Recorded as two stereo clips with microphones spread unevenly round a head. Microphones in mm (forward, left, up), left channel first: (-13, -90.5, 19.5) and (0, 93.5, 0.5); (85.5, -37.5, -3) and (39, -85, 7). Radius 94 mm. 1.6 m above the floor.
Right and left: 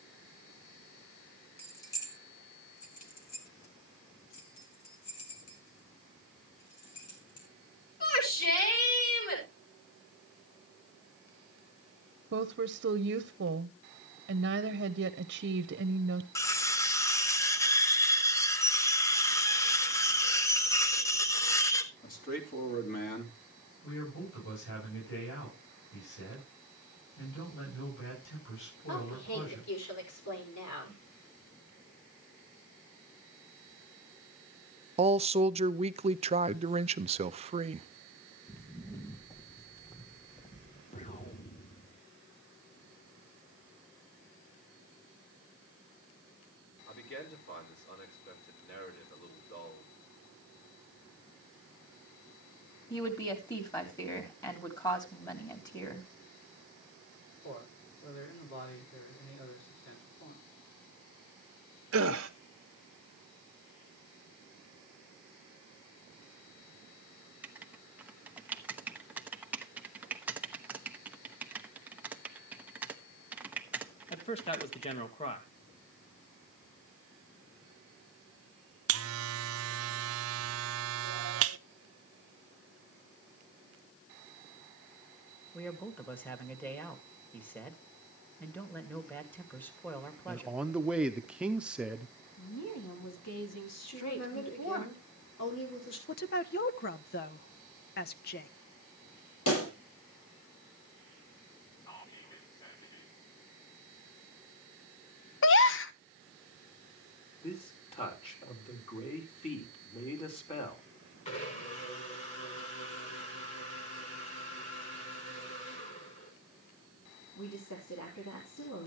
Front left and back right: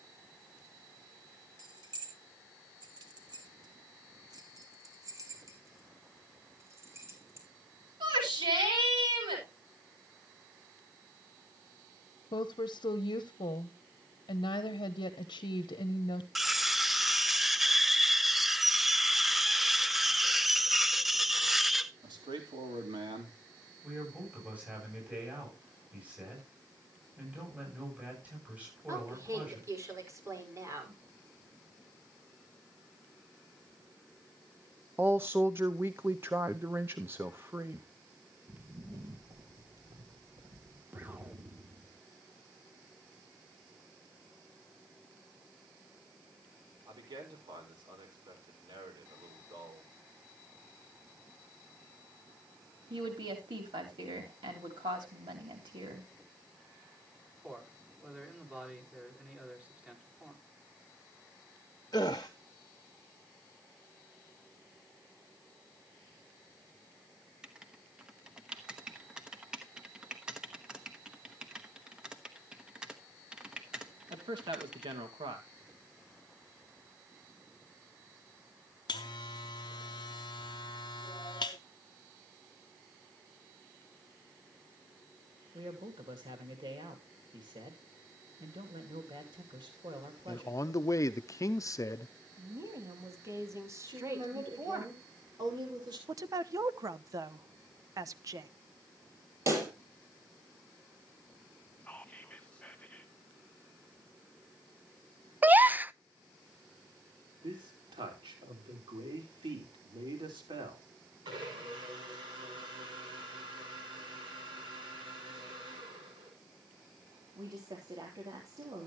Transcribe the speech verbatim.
For shame! Both were still youthful, and neither had yet achieved any no- A straightforward man. We are both of us having a day out, he said. And don't let no bad temper spoil our pleasure. I'll hate if you shall explain now. All soldier weakly tried to wrench himself free. I began to find this unexpected narrative a little dull. You would be a thief, I fear, and would cause me many a tear. Or whether in the body there is any other substantial form. Ugh. At first that was the general cry. We are both of us having a day out, he said, and don't let no bad temper spoil our pleasure. And on the way the king said, Miriam was gazing straight before her. Only with a... What about your grub, though? Asked Jane. This touch of the gray feet made a spell. We discussed it after that still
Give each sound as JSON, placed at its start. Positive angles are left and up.
{"t": 1.6, "sound": "keys jangling", "azimuth_deg": -170, "distance_m": 3.0}
{"t": 8.0, "sound": "a shout", "azimuth_deg": -140, "distance_m": 8.0}
{"t": 12.3, "sound": "a woman speaking", "azimuth_deg": 55, "distance_m": 0.9}
{"t": 16.4, "sound": "cutlery clinking", "azimuth_deg": -70, "distance_m": 0.7}
{"t": 22.0, "sound": "a man speaking", "azimuth_deg": -140, "distance_m": 3.5}
{"t": 23.8, "sound": "a man speaking", "azimuth_deg": -65, "distance_m": 9.0}
{"t": 28.9, "sound": "a woman speaking", "azimuth_deg": -95, "distance_m": 5.5}
{"t": 35.0, "sound": "a man speaking", "azimuth_deg": 150, "distance_m": 0.5}
{"t": 38.5, "sound": "footsteps", "azimuth_deg": -155, "distance_m": 1.8}
{"t": 40.9, "sound": "an explosion", "azimuth_deg": -100, "distance_m": 1.4}
{"t": 46.9, "sound": "a man speaking", "azimuth_deg": -130, "distance_m": 5.0}
{"t": 52.9, "sound": "a woman speaking", "azimuth_deg": -165, "distance_m": 3.0}
{"t": 57.4, "sound": "a man speaking", "azimuth_deg": -65, "distance_m": 5.5}
{"t": 61.9, "sound": "a gasp", "azimuth_deg": 105, "distance_m": 1.3}
{"t": 67.4, "sound": "writing", "azimuth_deg": 170, "distance_m": 0.9}
{"t": 74.1, "sound": "a man speaking", "azimuth_deg": -155, "distance_m": 2.0}
{"t": 78.9, "sound": "a buzzer", "azimuth_deg": 85, "distance_m": 0.7}
{"t": 85.5, "sound": "a man speaking", "azimuth_deg": -175, "distance_m": 2.5}
{"t": 90.3, "sound": "a man speaking", "azimuth_deg": 0, "distance_m": 0.7}
{"t": 92.4, "sound": "a woman speaking", "azimuth_deg": -90, "distance_m": 3.0}
{"t": 93.9, "sound": "a woman speaking", "azimuth_deg": -120, "distance_m": 5.5}
{"t": 96.1, "sound": "a woman speaking", "azimuth_deg": -120, "distance_m": 0.9}
{"t": 99.5, "sound": "a pop", "azimuth_deg": -95, "distance_m": 7.0}
{"t": 101.8, "sound": "whispering", "azimuth_deg": -30, "distance_m": 1.0}
{"t": 105.4, "sound": "a gasp", "azimuth_deg": -65, "distance_m": 0.5}
{"t": 107.4, "sound": "a man speaking", "azimuth_deg": -155, "distance_m": 3.0}
{"t": 111.2, "sound": "a blender", "azimuth_deg": -150, "distance_m": 7.0}
{"t": 117.3, "sound": "a woman speaking", "azimuth_deg": -105, "distance_m": 3.5}